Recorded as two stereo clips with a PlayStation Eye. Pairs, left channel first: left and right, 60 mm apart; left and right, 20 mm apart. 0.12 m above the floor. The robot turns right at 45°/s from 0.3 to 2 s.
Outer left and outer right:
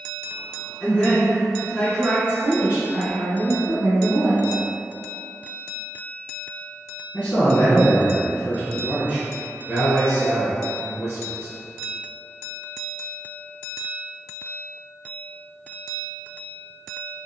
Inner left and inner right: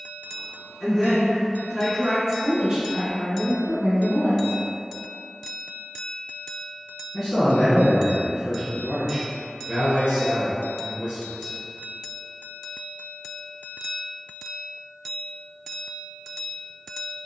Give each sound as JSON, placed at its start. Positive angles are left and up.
{"t": 0.8, "sound": "a woman speaking", "side_deg": 15, "distance_m": 1.3}
{"t": 2.3, "sound": "a woman speaking", "side_deg": -30, "distance_m": 1.4}
{"t": 7.1, "sound": "a man speaking", "side_deg": 25, "distance_m": 1.5}
{"t": 9.7, "sound": "a man speaking", "side_deg": -50, "distance_m": 1.8}